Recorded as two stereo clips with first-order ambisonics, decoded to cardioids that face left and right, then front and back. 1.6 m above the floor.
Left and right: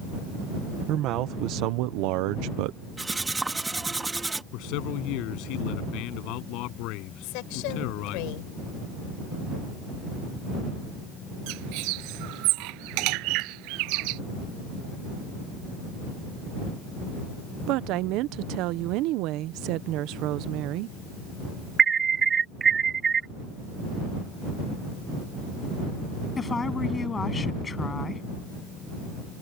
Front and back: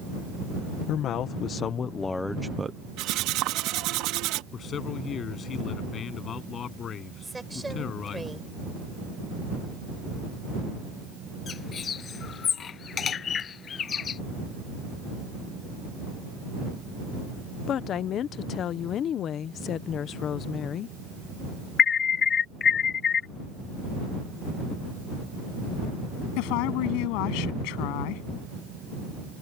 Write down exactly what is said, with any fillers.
Her mouth was somewhat large, but... For several years, he led a band of outlaw braves Section who terrorized... three. But I meant to tell you anyway, said Nurse Rosemary. If I were you, I should try.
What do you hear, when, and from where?
0.9 s a man speaking: 50° right; by 2.8 s 115° right
3.0 s cutlery clinking: 170° right
4.5 s a man speaking: 60° left
7.2 s a woman speaking: 100° left
11.5 s a bird: 65° right
17.7 s a woman speaking: 55° right
21.8 s an alarm: 40° right
26.4 s a woman speaking: 15° left